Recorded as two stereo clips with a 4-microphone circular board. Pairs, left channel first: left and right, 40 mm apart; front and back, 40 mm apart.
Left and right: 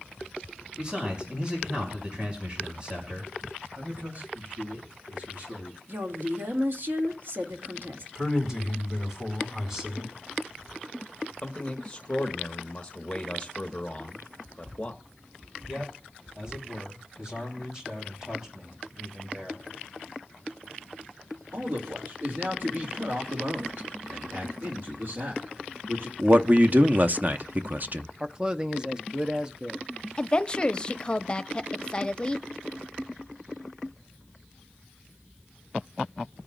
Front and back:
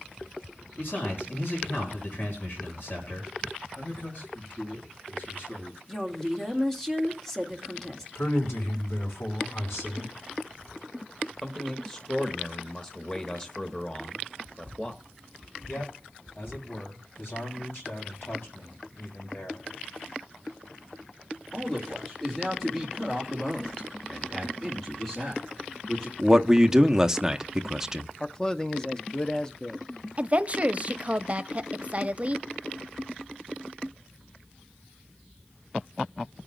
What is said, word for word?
Besides, in his account of the transmission of the scepter, your leader, monsieur, said the Comtesse. Turning to him, therefore, I said, something extraordinary must await us further on, but what? Yet, as it were, his arm reached out and touched me, even there. All the flesh is now to be cut off the bones and packed into the sack. Which... What were you doing last night? He questioned. Our clothing is as good as good. Adventures, she called back excitedly.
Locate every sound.
0.8 s a man speaking: 25° right, 5 m
3.8 s a man speaking: 40° right, 5.5 m
5.9 s a woman speaking: 80° right, 1.8 m
8.2 s a man speaking: 10° right, 4.5 m
11.4 s a man speaking: 45° left, 1.0 m
15.7 s a man speaking: 15° right, 5.5 m
21.5 s a man speaking: 80° right, 2 m
26.2 s a man speaking: 105° right, 0.7 m
28.2 s a man speaking: 50° right, 0.6 m
30.2 s a woman speaking: 145° left, 0.6 m